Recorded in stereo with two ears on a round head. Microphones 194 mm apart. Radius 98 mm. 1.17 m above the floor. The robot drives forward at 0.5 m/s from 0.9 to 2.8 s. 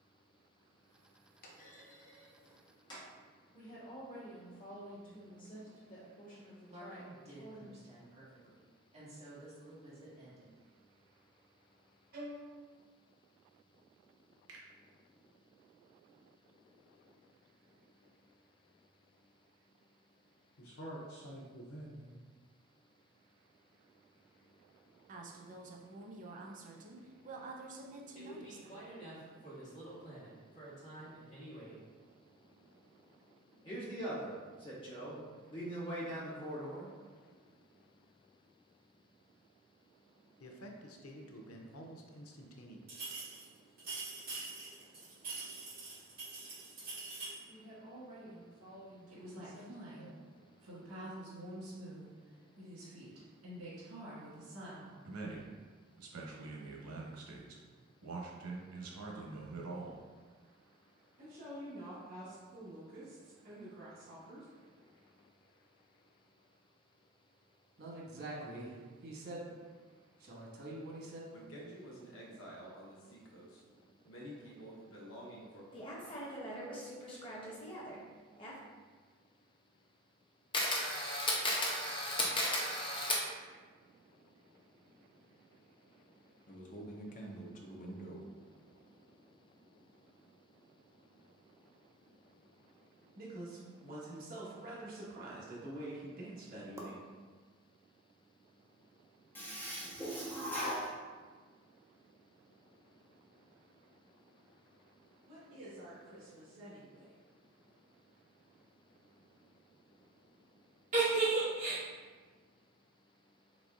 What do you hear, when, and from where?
1.4 s a clunk: 50° left (ahead or behind), 0.6 m; by 3.1 s 25° left (ahead or behind), 1.1 m
3.5 s a woman speaking: 40° left (ahead or behind), 1.5 m
6.7 s a woman speaking: 35° right (ahead or behind), 1.6 m
12.1 s a violin: 50° right (ahead or behind), 0.7 m
14.5 s a finger snap: 70° right (ahead or behind), 0.8 m
20.6 s a man speaking: 80° left, 0.6 m
25.1 s a woman speaking: 40° right (ahead or behind), 0.5 m
28.1 s a man speaking: 35° left (ahead or behind), 1.9 m
33.6 s a man speaking: 25° left (ahead or behind), 1.4 m
40.4 s a man speaking: 75° left (ahead or behind), 0.5 m
42.9 s a clink: 50° right (ahead or behind), 1.9 m
47.5 s a woman speaking: 80° right, 2.0 m
49.1 s a woman speaking: 80° right, 1.6 m
55.0 s a man speaking: 80° right, 0.8 m
61.2 s a woman speaking: 45° right (ahead or behind), 1.2 m
67.8 s a man speaking: 50° right (ahead or behind), 0.9 m
71.3 s a man speaking: 70° left (ahead or behind), 1.0 m
75.7 s a woman speaking: 25° left (ahead or behind), 0.6 m
80.5 s a camera shutter: 25° left (ahead or behind), 0.6 m
86.5 s a man speaking: 40° left (ahead or behind), 0.6 m
93.2 s a man speaking: 50° right (ahead or behind), 1.2 m
96.8 s a pop: 15° right (ahead or behind), 0.6 m
99.3 s a toilet flushing: 10° left (ahead or behind), 1.0 m
105.3 s a woman speaking: 65° right (ahead or behind), 1.2 m
110.9 s a giggle: 40° right (ahead or behind), 1.5 m